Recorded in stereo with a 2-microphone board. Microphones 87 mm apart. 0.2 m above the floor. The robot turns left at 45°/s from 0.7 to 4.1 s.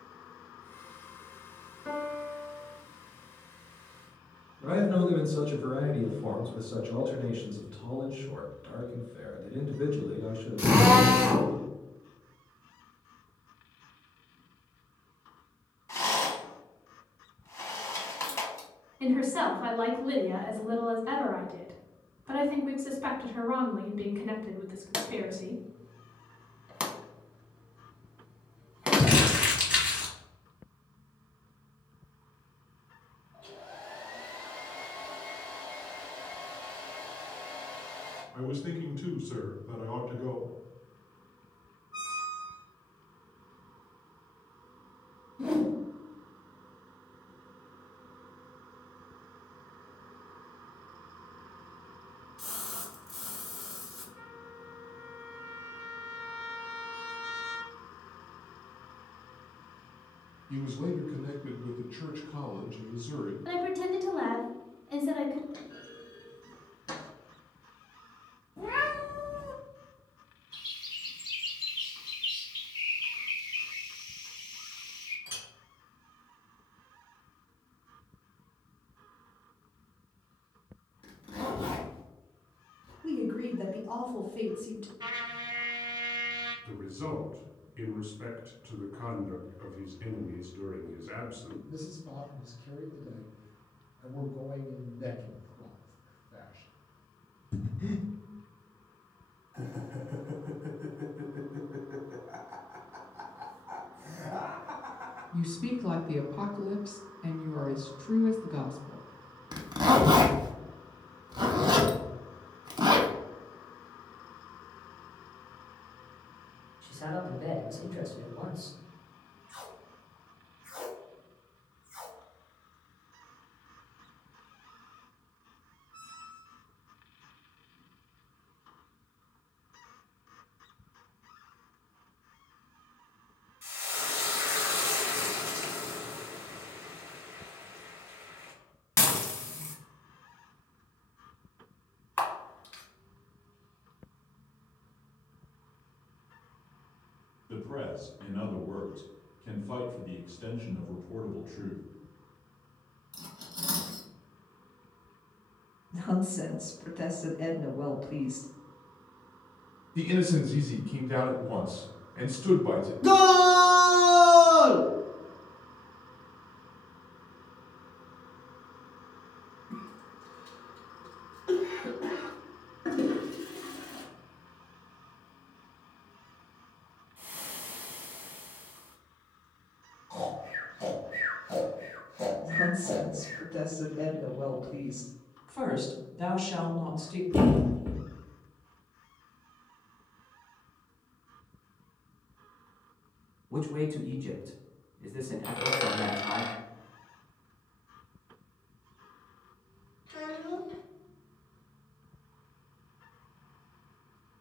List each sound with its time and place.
1.9 s a piano: straight ahead, 0.9 m; by 2.8 s 40° right, 0.9 m
4.6 s a man speaking: 15° left (ahead or behind), 1.4 m
10.6 s a drill: 20° right (ahead or behind), 1.2 m
15.9 s a rattle: 35° left (ahead or behind), 0.8 m
19.0 s a woman speaking: 25° right (ahead or behind), 1.7 m
24.9 s a drawer: 15° right (ahead or behind), 0.5 m
29.0 s crumpling: 15° right (ahead or behind), 1.3 m
33.3 s a hair dryer: 15° left (ahead or behind), 1.5 m
38.3 s a man speaking: 35° left (ahead or behind), 1.5 m
41.9 s a squeak: 45° right (ahead or behind), 0.8 m
45.4 s a whoosh: 10° right (ahead or behind), 1.0 m
52.4 s a splash: centre (ahead or behind), 0.9 m
54.1 s a trumpet: 15° right (ahead or behind), 1.2 m
60.5 s a man speaking: 20° left (ahead or behind), 1.0 m
63.5 s a woman speaking: 5° left (ahead or behind), 1.0 m
65.5 s a clunk: 55° left (ahead or behind), 1.9 m
68.6 s a cat meowing: 60° left (ahead or behind), 1.7 m
70.5 s a bird: 55° left (ahead or behind), 1.1 m
75.3 s a clink: 30° right (ahead or behind), 1.3 m
81.0 s a zipper: 70° left (ahead or behind), 1.5 m
83.0 s a woman speaking: 20° left (ahead or behind), 1.7 m
85.0 s a trumpet: 50° right (ahead or behind), 0.6 m
86.7 s a man speaking: 25° right (ahead or behind), 1.3 m
91.7 s a man speaking: 40° left (ahead or behind), 1.8 m
97.5 s breathing: 20° left (ahead or behind), 0.6 m
99.5 s laughter: 25° right (ahead or behind), 1.1 m
105.3 s a woman speaking: 15° left (ahead or behind), 1.0 m
109.5 s a zipper: 55° right (ahead or behind), 0.5 m
116.8 s a man speaking: 40° left (ahead or behind), 1.8 m
119.5 s tape being pulled: 15° right (ahead or behind), 0.7 m
125.9 s a squeak: 70° left (ahead or behind), 0.8 m
133.6 s frying: 30° right (ahead or behind), 1.6 m
139.0 s dishes clattering: 35° left (ahead or behind), 0.7 m
142.2 s a camera shutter: 25° left (ahead or behind), 1.4 m
147.5 s a man speaking: 25° left (ahead or behind), 1.6 m
153.1 s cutlery clinking: 50° right (ahead or behind), 1.0 m
155.9 s a woman speaking: 10° left (ahead or behind), 1.1 m
159.9 s a man speaking: 30° right (ahead or behind), 1.1 m
163.0 s a shout: centre (ahead or behind), 1.0 m
169.7 s a cough: 30° left (ahead or behind), 1.1 m
172.8 s a toilet flushing: 50° left (ahead or behind), 1.0 m
177.2 s frying: 20° right (ahead or behind), 0.5 m
180.1 s snoring: 35° left (ahead or behind), 2.0 m
182.4 s a woman speaking: 45° left (ahead or behind), 1.5 m
185.5 s a woman speaking: 5° left (ahead or behind), 1.2 m
187.3 s a thud: 25° right (ahead or behind), 0.9 m
193.5 s a man speaking: 25° right (ahead or behind), 1.3 m
195.4 s a dropped coin: 55° left (ahead or behind), 0.6 m
200.1 s a child speaking: 60° left (ahead or behind), 1.3 m